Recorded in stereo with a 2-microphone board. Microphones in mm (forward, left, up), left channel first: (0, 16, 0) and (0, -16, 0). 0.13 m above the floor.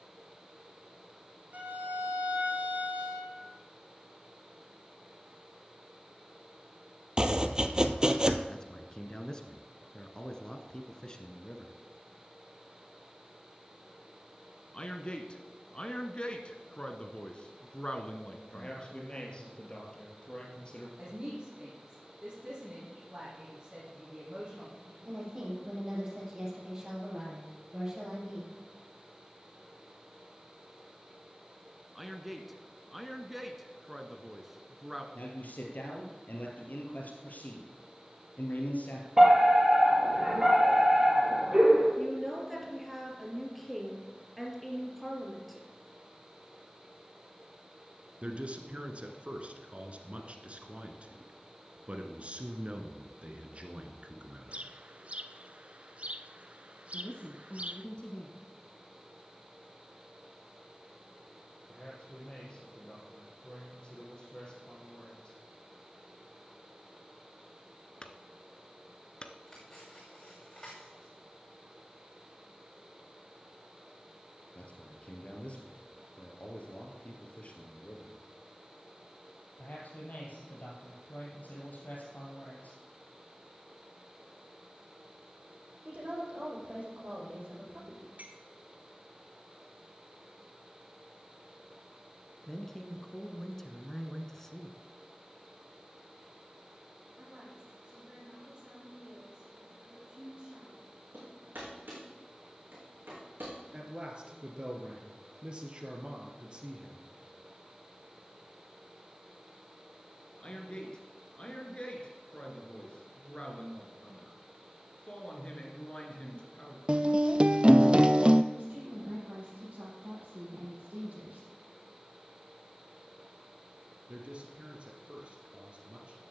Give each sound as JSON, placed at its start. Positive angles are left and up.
{"t": 1.5, "sound": "a violin", "side_deg": -55, "distance_m": 2.0}
{"t": 7.2, "sound": "chopping", "side_deg": -25, "distance_m": 0.8}
{"t": 8.5, "sound": "a man speaking", "side_deg": 25, "distance_m": 1.3}
{"t": 14.7, "sound": "a man speaking", "side_deg": 30, "distance_m": 1.3}
{"t": 18.5, "sound": "a man speaking", "side_deg": 30, "distance_m": 3.5}
{"t": 21.0, "sound": "a woman speaking", "side_deg": -35, "distance_m": 6.0}
{"t": 25.1, "sound": "a woman speaking", "side_deg": -20, "distance_m": 4.5}
{"t": 31.9, "sound": "a man speaking", "side_deg": -5, "distance_m": 1.2}
{"t": 35.1, "sound": "a man speaking", "side_deg": 55, "distance_m": 2.5}
{"t": 39.2, "sound": "a fire alarm", "side_deg": -15, "distance_m": 5.5}
{"t": 42.0, "sound": "a woman speaking", "side_deg": 0, "distance_m": 3.0}
{"t": 48.2, "sound": "a man speaking", "side_deg": -40, "distance_m": 1.7}
{"t": 54.5, "sound": "a bird", "side_deg": -40, "distance_m": 0.7}
{"t": 56.9, "sound": "a woman speaking", "side_deg": 35, "distance_m": 1.3}
{"t": 61.7, "sound": "a man speaking", "side_deg": 15, "distance_m": 3.0}
{"t": 68.0, "sound": "a clunk", "side_deg": 30, "distance_m": 0.9}
{"t": 69.5, "sound": "cutlery clinking", "side_deg": 15, "distance_m": 6.5}
{"t": 74.5, "sound": "a man speaking", "side_deg": 40, "distance_m": 2.5}
{"t": 79.6, "sound": "a man speaking", "side_deg": 55, "distance_m": 4.0}
{"t": 85.8, "sound": "a woman speaking", "side_deg": -45, "distance_m": 6.5}
{"t": 88.2, "sound": "a clink", "side_deg": -55, "distance_m": 1.4}
{"t": 92.5, "sound": "a man speaking", "side_deg": 10, "distance_m": 1.2}
{"t": 97.2, "sound": "a woman speaking", "side_deg": -35, "distance_m": 6.5}
{"t": 101.1, "sound": "hammering", "side_deg": -65, "distance_m": 6.5}
{"t": 103.7, "sound": "a man speaking", "side_deg": -30, "distance_m": 2.5}
{"t": 110.4, "sound": "a man speaking", "side_deg": 30, "distance_m": 2.5}
{"t": 116.9, "sound": "a guitar", "side_deg": -30, "distance_m": 0.6}
{"t": 118.5, "sound": "a woman speaking", "side_deg": -50, "distance_m": 6.0}
{"t": 124.1, "sound": "a man speaking", "side_deg": -40, "distance_m": 1.7}